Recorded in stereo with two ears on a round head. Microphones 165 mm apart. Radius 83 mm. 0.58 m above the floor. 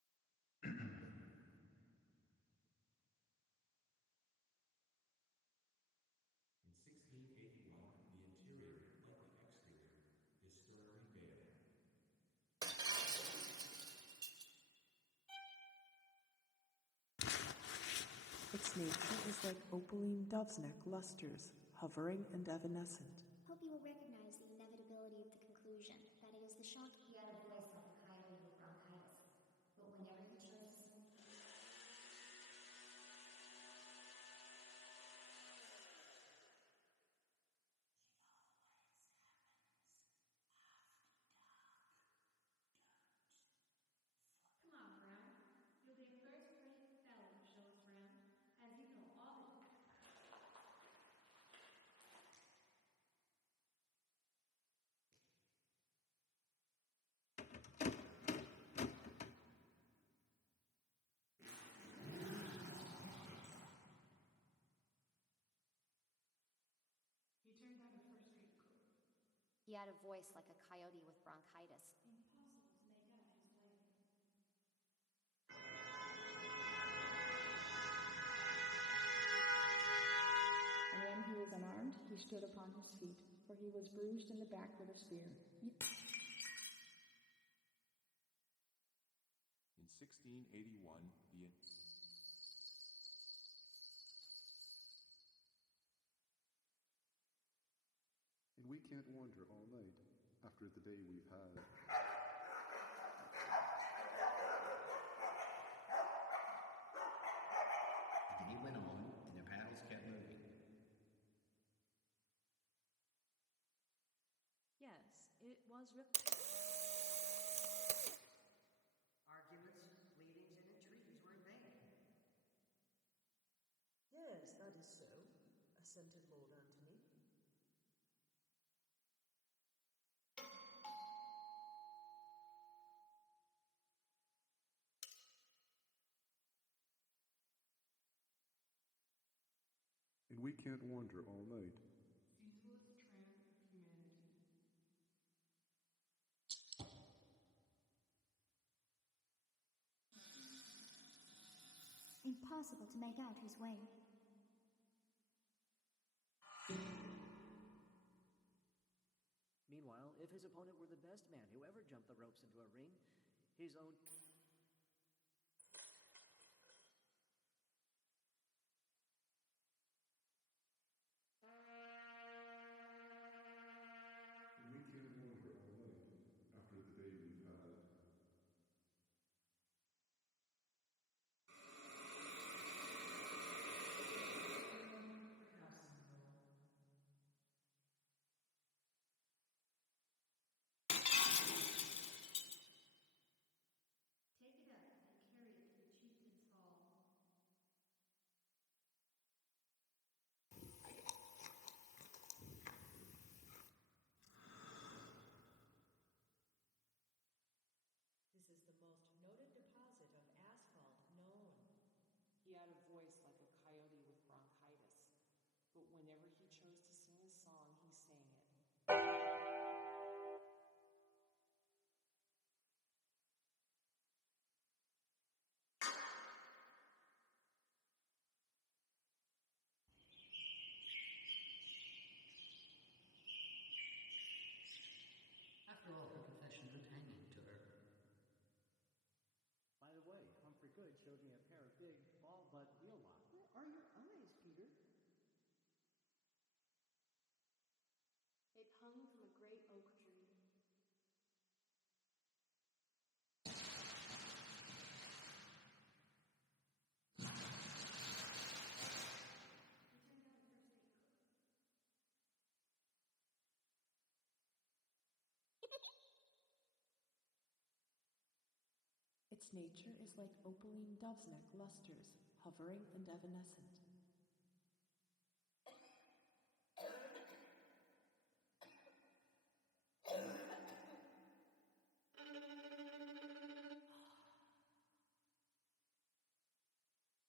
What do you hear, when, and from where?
0.6 s throat clearing: 50° left (ahead or behind), 2 m
6.6 s a man speaking: 35° right (ahead or behind), 7 m
12.6 s breaking glass: 25° right (ahead or behind), 1.1 m
15.3 s a violin: centre (ahead or behind), 2.5 m
17.2 s crumpling: 65° left (ahead or behind), 0.5 m
18.5 s a woman speaking: 15° left (ahead or behind), 0.6 m
23.5 s a woman speaking: 40° left (ahead or behind), 1.4 m
27.1 s a woman speaking: 50° right (ahead or behind), 8 m
31.1 s a blender: 35° left (ahead or behind), 4 m
38.0 s whispering: 35° right (ahead or behind), 4 m
44.6 s a woman speaking: 70° right (ahead or behind), 9.5 m
49.6 s footsteps: 30° right (ahead or behind), 10 m; by 52.2 s 25° right (ahead or behind), 8 m
52.3 s a finger snap: 50° right (ahead or behind), 9.5 m
57.4 s a rattle: 40° left (ahead or behind), 0.5 m
61.4 s a zipper: 15° right (ahead or behind), 8 m
67.4 s a woman speaking: 5° left (ahead or behind), 6.5 m
69.7 s a woman speaking: centre (ahead or behind), 0.8 m
72.0 s a woman speaking: 40° right (ahead or behind), 8.5 m
75.5 s a car horn: 80° right, 4.5 m
80.9 s a woman speaking: 5° right (ahead or behind), 1.0 m
85.8 s dishes clattering: 15° left (ahead or behind), 1.4 m
89.8 s a man speaking: 30° left (ahead or behind), 0.7 m
91.6 s a bell: 15° right (ahead or behind), 5 m
98.6 s a man speaking: 20° left (ahead or behind), 0.9 m
101.6 s a dog barking: 20° left (ahead or behind), 3 m
108.3 s a man speaking: 75° left (ahead or behind), 3 m
114.8 s a woman speaking: 5° right (ahead or behind), 0.8 m
116.1 s a camera shutter: 35° right (ahead or behind), 0.5 m
119.3 s a man speaking: 75° left (ahead or behind), 4 m
124.1 s a woman speaking: 20° right (ahead or behind), 2 m
130.4 s a doorbell: 5° left (ahead or behind), 3 m
135.0 s cutlery clinking: 70° left (ahead or behind), 1.4 m
140.3 s a man speaking: 15° left (ahead or behind), 0.6 m
142.3 s a woman speaking: 5° right (ahead or behind), 6 m
146.5 s a gunshot: 30° right (ahead or behind), 1.0 m
150.1 s a cupboard door: 70° right (ahead or behind), 9 m
152.2 s a woman speaking: 15° left (ahead or behind), 0.9 m
156.4 s dishes clattering: 15° left (ahead or behind), 4.5 m
159.7 s a man speaking: centre (ahead or behind), 0.7 m
164.1 s a dropped coin: 10° right (ahead or behind), 5 m
165.6 s keys jangling: 10° right (ahead or behind), 1.1 m
171.4 s a trumpet: 30° left (ahead or behind), 4 m
174.6 s a man speaking: 15° right (ahead or behind), 8.5 m
181.5 s a hiss: 70° right (ahead or behind), 5.5 m
184.7 s a woman speaking: 10° right (ahead or behind), 8.5 m
190.9 s breaking glass: 35° left (ahead or behind), 1.2 m
194.3 s a woman speaking: 85° right, 6 m
200.5 s chewing: 40° left (ahead or behind), 0.7 m
204.2 s breathing: 80° left, 3.5 m
208.3 s a woman speaking: 40° right (ahead or behind), 2.5 m
212.4 s a woman speaking: 35° right (ahead or behind), 1.5 m
218.9 s a piano: 10° right (ahead or behind), 0.8 m
225.8 s a clap: 75° left (ahead or behind), 3.5 m
229.9 s a bird: 20° right (ahead or behind), 5.5 m
235.7 s a man speaking: 75° right (ahead or behind), 3.5 m
239.8 s a man speaking: 20° right (ahead or behind), 1.1 m
243.3 s a man speaking: 40° right (ahead or behind), 1.1 m
248.6 s a woman speaking: 20° left (ahead or behind), 1.5 m
253.4 s crumpling: 30° right (ahead or behind), 7 m
259.9 s a woman speaking: 55° right (ahead or behind), 7.5 m
265.6 s a giggle: 10° right (ahead or behind), 0.5 m
269.3 s a woman speaking: 25° left (ahead or behind), 1.0 m
275.7 s a cough: 25° left (ahead or behind), 3 m
282.1 s a violin: 75° right (ahead or behind), 0.9 m
283.9 s whispering: 35° right (ahead or behind), 10 m